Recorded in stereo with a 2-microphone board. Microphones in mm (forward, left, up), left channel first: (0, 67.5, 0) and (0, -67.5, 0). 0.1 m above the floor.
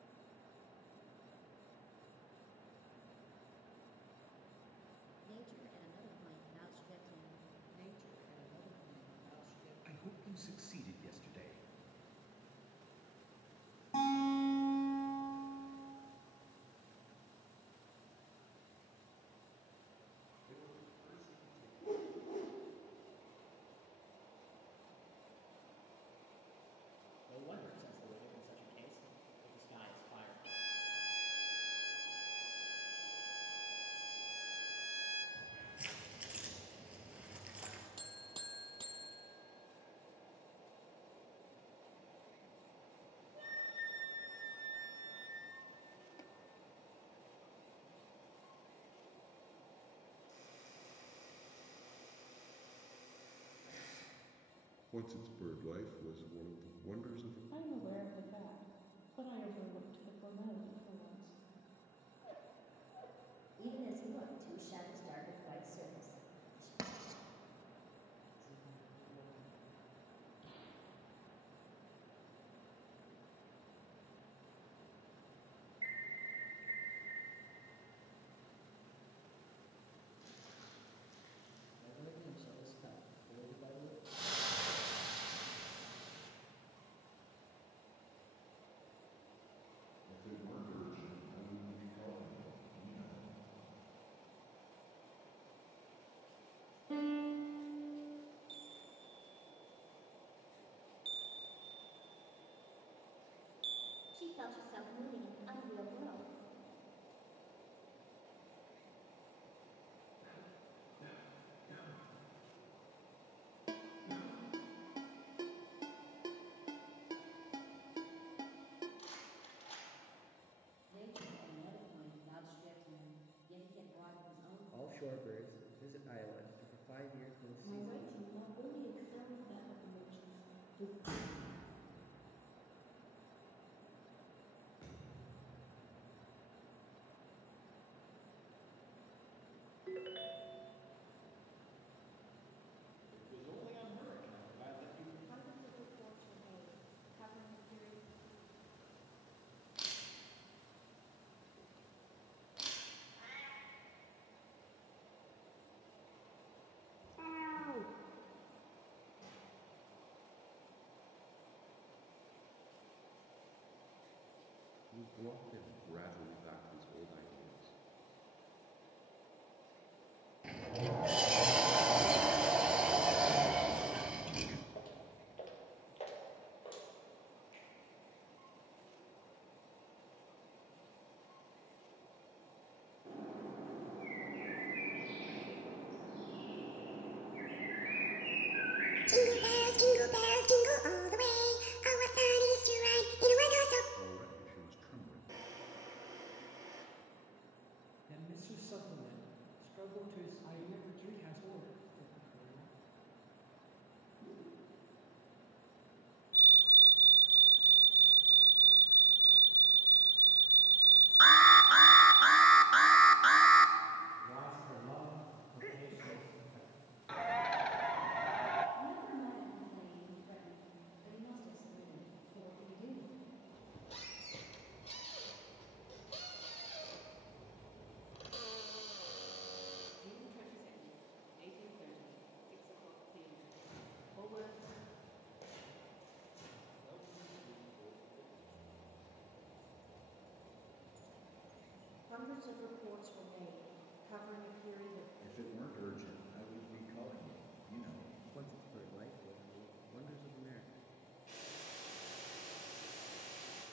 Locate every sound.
5.2 s a woman speaking: 5° left (ahead or behind), 1.2 m
7.7 s a woman speaking: 5° right (ahead or behind), 2 m
9.8 s a man speaking: 5° right (ahead or behind), 1.6 m
13.9 s a guitar: 60° left (ahead or behind), 3.5 m
20.5 s a man speaking: 55° right (ahead or behind), 4 m
21.8 s a whoosh: 70° left (ahead or behind), 1.6 m
27.3 s a man speaking: 50° left (ahead or behind), 1.8 m
30.4 s a violin: 45° left (ahead or behind), 1.3 m
35.4 s keys jangling: 10° right (ahead or behind), 1.5 m
38.0 s a buzzer: 40° right (ahead or behind), 0.8 m
43.4 s a flute: 55° right (ahead or behind), 3.5 m
46.2 s tapping: 25° left (ahead or behind), 0.6 m
50.3 s a buzzer: 65° left (ahead or behind), 4 m
54.9 s a man speaking: centre (ahead or behind), 1.3 m
57.5 s a woman speaking: 35° left (ahead or behind), 2.5 m
62.1 s a squeak: 50° left (ahead or behind), 2.0 m
63.6 s a woman speaking: 20° right (ahead or behind), 3 m
66.8 s writing: 30° right (ahead or behind), 1.2 m
68.3 s a woman speaking: 55° left (ahead or behind), 3.5 m
70.4 s a gunshot: 40° left (ahead or behind), 2.5 m
75.8 s an alarm: 35° right (ahead or behind), 1.3 m
80.2 s crumpling: 20° left (ahead or behind), 3.5 m
81.8 s a man speaking: 40° left (ahead or behind), 1.7 m
84.0 s a splash: 35° right (ahead or behind), 2 m
90.1 s a man speaking: 55° left (ahead or behind), 3.5 m
96.9 s a piano: 35° right (ahead or behind), 4.5 m
98.5 s a chime: 40° right (ahead or behind), 0.7 m
104.1 s a woman speaking: 45° right (ahead or behind), 2.5 m
110.2 s a cough: 70° left (ahead or behind), 3.5 m
113.7 s a ringtone: 30° right (ahead or behind), 0.9 m
119.0 s a rattle: 50° left (ahead or behind), 3 m
120.9 s a woman speaking: 50° right (ahead or behind), 3.5 m
124.7 s a man speaking: 15° left (ahead or behind), 1.5 m
127.6 s a woman speaking: 55° left (ahead or behind), 3.5 m
131.0 s a door slam: 15° left (ahead or behind), 3 m
134.8 s a thud: 25° left (ahead or behind), 5 m
139.9 s a ringtone: 15° right (ahead or behind), 0.6 m
143.1 s a man speaking: 55° right (ahead or behind), 3 m
145.3 s a woman speaking: 15° left (ahead or behind), 2.0 m
148.1 s a camera shutter: 5° right (ahead or behind), 2 m
153.2 s a cat meowing: 55° right (ahead or behind), 2 m
157.0 s a cat meowing: 25° left (ahead or behind), 1.1 m
159.2 s knocking: 75° left (ahead or behind), 4 m
164.9 s a man speaking: 30° right (ahead or behind), 1.3 m
170.4 s a sliding door: 10° right (ahead or behind), 0.6 m
174.8 s footsteps: 90° left, 2 m; by 176.8 s 35° left (ahead or behind), 3.5 m
177.5 s a finger snap: 35° left (ahead or behind), 4.5 m
183.1 s a bird: 40° right (ahead or behind), 4.5 m
189.1 s singing: 15° left (ahead or behind), 0.5 m
193.9 s a man speaking: centre (ahead or behind), 1.4 m
195.3 s a drawer: 25° right (ahead or behind), 1.5 m
198.1 s a man speaking: 15° right (ahead or behind), 2 m
200.4 s a woman speaking: 35° left (ahead or behind), 2.5 m
204.2 s a whoosh: 15° right (ahead or behind), 4.5 m
206.3 s a fire alarm: 20° left (ahead or behind), 2 m
211.2 s an alarm: 5° left (ahead or behind), 0.7 m
214.2 s a man speaking: 15° right (ahead or behind), 4 m
215.6 s a sneeze: 25° left (ahead or behind), 1.5 m
217.1 s a bird: 5° left (ahead or behind), 0.7 m
218.8 s a woman speaking: 75° left (ahead or behind), 5 m
223.5 s a squeak: 50° left (ahead or behind), 1.5 m
230.0 s a woman speaking: 5° right (ahead or behind), 3 m
233.5 s tearing paper: 50° left (ahead or behind), 3.5 m
236.8 s a man speaking: 5° right (ahead or behind), 3 m
238.3 s keys jangling: 40° right (ahead or behind), 2.0 m
242.1 s a woman speaking: 45° right (ahead or behind), 2 m
245.2 s a man speaking: 25° left (ahead or behind), 2 m
248.3 s a man speaking: 15° left (ahead or behind), 1.2 m
251.3 s a hiss: 75° left (ahead or behind), 5 m